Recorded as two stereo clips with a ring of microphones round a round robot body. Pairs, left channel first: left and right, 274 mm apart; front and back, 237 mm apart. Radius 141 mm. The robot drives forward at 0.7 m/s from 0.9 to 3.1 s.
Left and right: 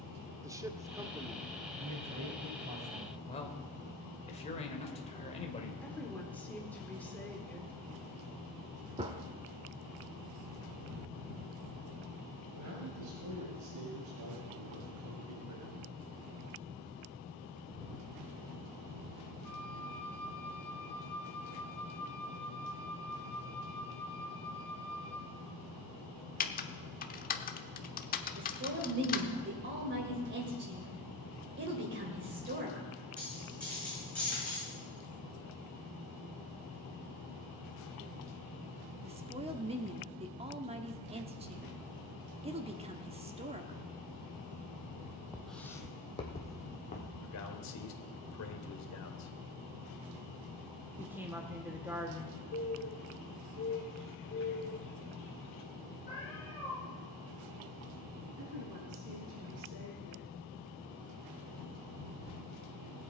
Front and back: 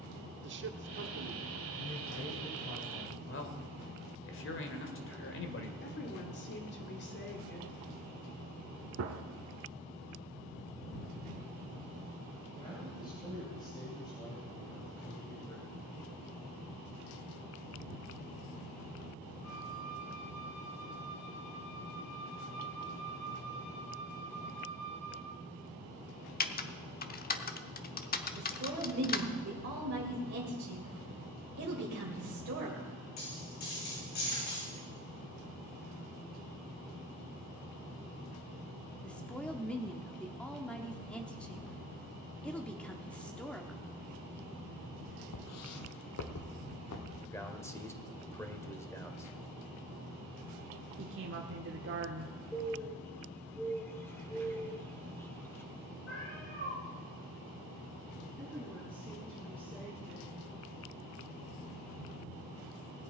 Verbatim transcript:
The ship's company. How many planes we talk about? Well, if you're ain't enough to hire anybody. Everyone seems to be saying it. Now it's clear the stage level The spoiled minion of the Almighty's antechamber. It'll become historical. The spoiled minion of the Almighty's antechamber. It'll become historical. The gallant ceased, praying to his gods. He came up into the garden. Everyone seemed to be saying it.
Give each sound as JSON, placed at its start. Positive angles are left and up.
{"t": 0.4, "sound": "a man speaking", "azimuth_deg": -165, "distance_m": 0.9}
{"t": 1.8, "sound": "a man speaking", "azimuth_deg": -20, "distance_m": 4.5}
{"t": 3.3, "sound": "a man speaking", "azimuth_deg": 25, "distance_m": 1.9}
{"t": 5.8, "sound": "a woman speaking", "azimuth_deg": 10, "distance_m": 1.8}
{"t": 9.0, "sound": "a gunshot", "azimuth_deg": -160, "distance_m": 0.9}
{"t": 12.6, "sound": "a man speaking", "azimuth_deg": -75, "distance_m": 2.5}
{"t": 19.4, "sound": "a flute", "azimuth_deg": 5, "distance_m": 2.0}
{"t": 26.4, "sound": "typing on a keyboard", "azimuth_deg": 40, "distance_m": 0.9}
{"t": 28.4, "sound": "a woman speaking", "azimuth_deg": -135, "distance_m": 1.9}
{"t": 33.2, "sound": "a dropped coin", "azimuth_deg": 5, "distance_m": 7.5}
{"t": 39.0, "sound": "a woman speaking", "azimuth_deg": -80, "distance_m": 1.0}
{"t": 45.3, "sound": "footsteps", "azimuth_deg": -5, "distance_m": 0.9}
{"t": 47.2, "sound": "a man speaking", "azimuth_deg": 80, "distance_m": 1.8}
{"t": 51.0, "sound": "a woman speaking", "azimuth_deg": -170, "distance_m": 1.0}
{"t": 52.5, "sound": "a bird", "azimuth_deg": 80, "distance_m": 1.7}
{"t": 56.1, "sound": "a cat meowing", "azimuth_deg": 30, "distance_m": 7.5}
{"t": 58.4, "sound": "a woman speaking", "azimuth_deg": -85, "distance_m": 4.5}